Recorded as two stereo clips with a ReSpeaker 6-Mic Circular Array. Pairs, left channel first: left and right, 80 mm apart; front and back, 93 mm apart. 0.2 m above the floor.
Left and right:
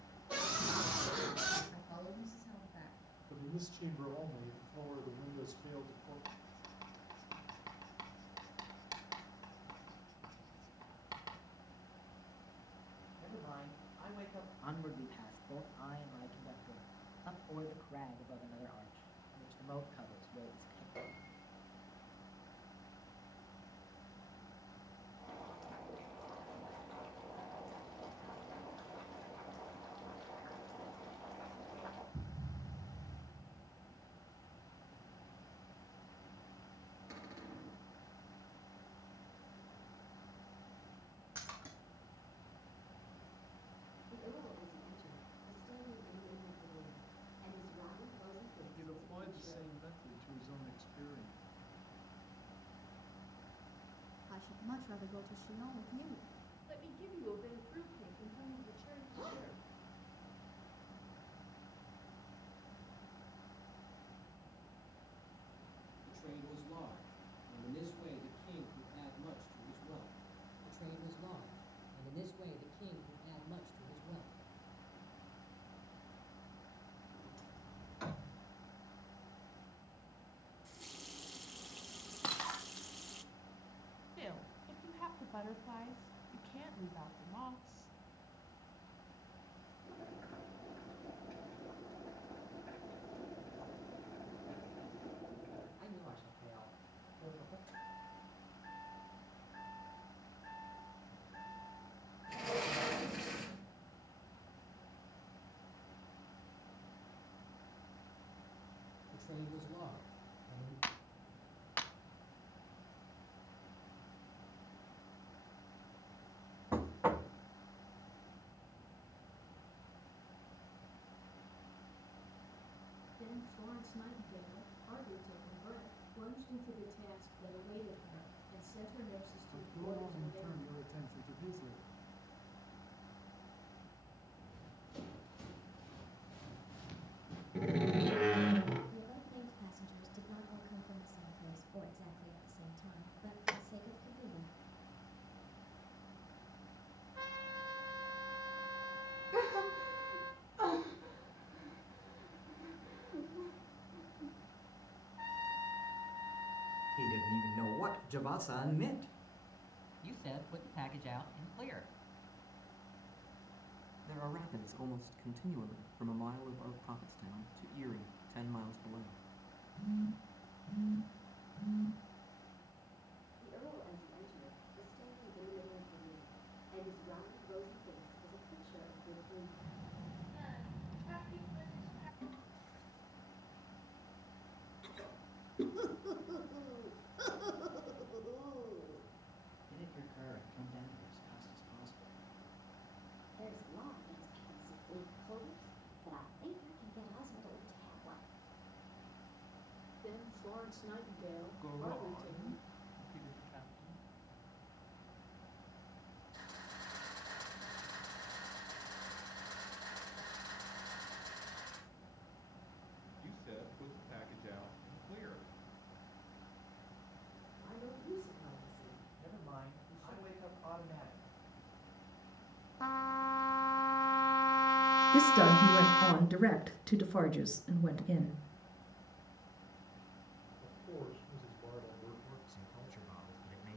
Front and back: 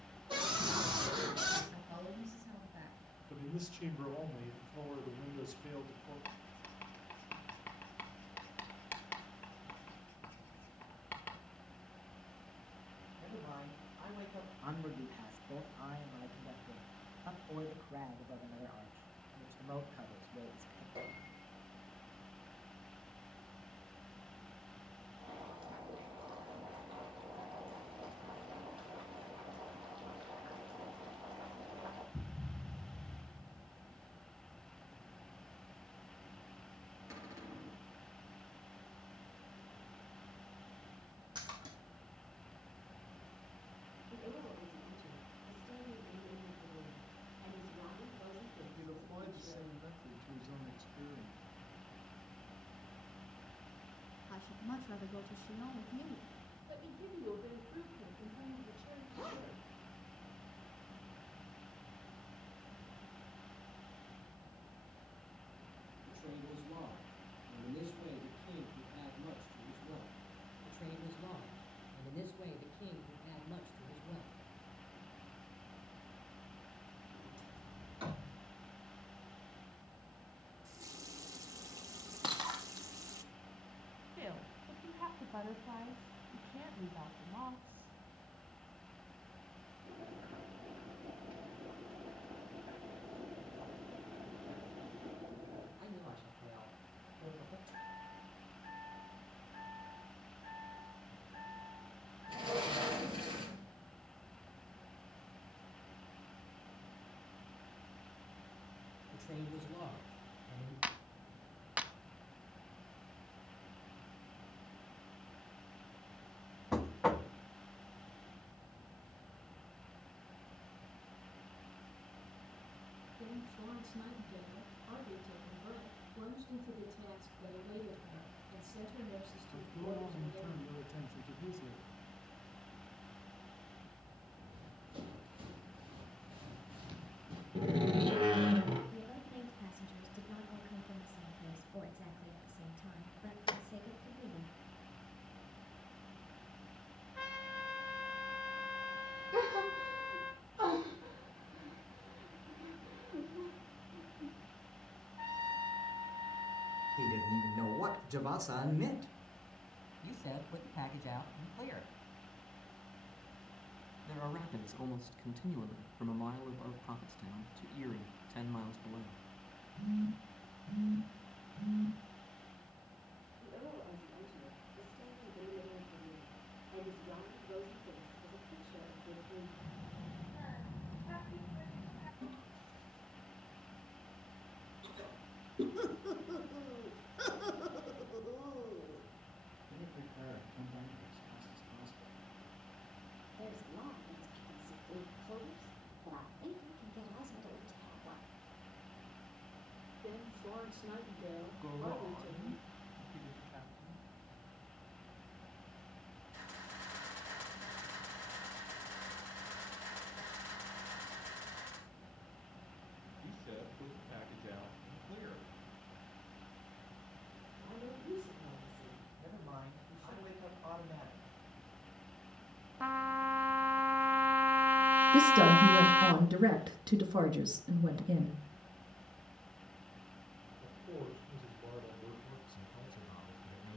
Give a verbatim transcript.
I followed Missus Helm back. But in this chamber only, the color of the windows failed to pour. Never mind. I wake up onwardly past both I and my conductor, up o'er the crag above another arch, which the moat covers where it is picked up. It applied the same method to his own experience. I should much rather go to Chinon with you. Let me give you a bit of fruitcake and some of the cherry preserve. The train was large, and in this way the king could add much to his wealth. The train was large, and in this way the king could add much to his wealth. Still, if you have the butterflies, you can't leave out the moths. I know I shall fail. The train was large, and in Then Florence Nightingale, hardly taking breath, plunged into the task that awaited her and sent her nurses to but the go on and turn your attention to his living. The above-named passengers did not all come from the same place or exactly at the same time, but for the sake of convenience, he didn't even know what Javasan meant. You said put the package out in the clear. There are rapids almost continually from a mile above Prophetstown to Erie, ten miles below. The Earl, as he entered, was standing in the middle of the room, and his round, rosy face was a picture of good breeding. Happy British Get your car and come down here as fast as possible. There's long-range packages of leaf clovers, but I think I can get Ozma to let you have one. Then Florence Nightingale, Go hardly on, taking... repeated the captain. You said put the package out in the clear. I know you should know, Missy. Never mind. I wake up automatic. This done, he went on direct to Defarge's and went in. Of course, Missus Bardell worked. Some culture bottles, but it may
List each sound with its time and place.
0.3 s a scream: 165° right, 8 m
1.7 s a woman speaking: 140° left, 3 m
3.3 s a man speaking: 95° right, 3.5 m
6.2 s writing: 70° right, 1.8 m
13.2 s a man speaking: 160° right, 8 m
14.6 s a man speaking: 145° left, 1.2 m
20.9 s a piano: 165° left, 8.5 m
25.2 s boiling: straight behind, 5.5 m
32.1 s a thud: 75° right, 0.9 m
37.1 s a cupboard door: 135° right, 5 m
41.4 s a splash: 150° right, 3.5 m
44.1 s a woman speaking: 140° right, 5 m
48.8 s a man speaking: 170° left, 2 m
54.3 s a woman speaking: 60° right, 1.8 m
56.7 s a woman speaking: 175° right, 3.5 m
59.1 s a zipper: 90° right, 3.5 m
66.1 s a man speaking: 175° left, 9.5 m
70.7 s a man speaking: 70° right, 2.5 m
77.1 s a sliding door: 175° left, 9.5 m
80.7 s a running tap: 175° left, 0.8 m
82.2 s breaking glass: 160° left, 2.5 m
84.2 s a woman speaking: straight behind, 1.2 m
89.8 s boiling: straight behind, 9.5 m
95.8 s a man speaking: 165° right, 6.5 m
97.7 s a chime: 160° right, 8 m
102.3 s a sliding door: straight behind, 4 m
109.1 s a man speaking: 100° right, 5 m
110.8 s a clap: 120° left, 0.9 m
116.7 s knocking: 85° right, 1.0 m
123.2 s a woman speaking: 145° left, 5 m
129.5 s a man speaking: 50° right, 1.7 m
134.4 s running footsteps: 175° left, 4.5 m; by 137.4 s 160° left, 6 m
137.6 s a door slam: 170° right, 2.5 m
138.9 s a woman speaking: 105° right, 3.5 m
143.5 s tapping: 10° right, 0.7 m
147.2 s a trumpet: 100° right, 2.5 m
149.3 s a gasp: 145° right, 3 m
155.2 s a trumpet: 135° right, 5.5 m
157.0 s a man speaking: 145° left, 2.5 m
160.0 s a man speaking: 20° left, 1.7 m
164.1 s a man speaking: 65° right, 1.3 m
169.8 s a phone buzzing: 155° left, 2.5 m
173.4 s a woman speaking: 170° left, 9 m
179.6 s a child speaking: 25° right, 0.6 m
182.2 s a toilet flushing: 175° right, 2.5 m
185.8 s laughter: 90° right, 3 m
189.7 s a man speaking: straight behind, 6.5 m
193.4 s a woman speaking: 155° right, 7 m
200.0 s a woman speaking: 175° right, 10 m
201.6 s a woman speaking: 120° left, 1.4 m
206.3 s a camera shutter: 115° right, 5.5 m
213.2 s a man speaking: 145° right, 3 m
217.6 s a woman speaking: 160° left, 7 m
219.2 s a man speaking: 155° right, 7 m
222.8 s a trumpet: 110° left, 0.5 m
225.1 s a woman speaking: 165° left, 2.5 m
230.6 s a man speaking: 160° left, 6.5 m
232.2 s a man speaking: 5° right, 2.5 m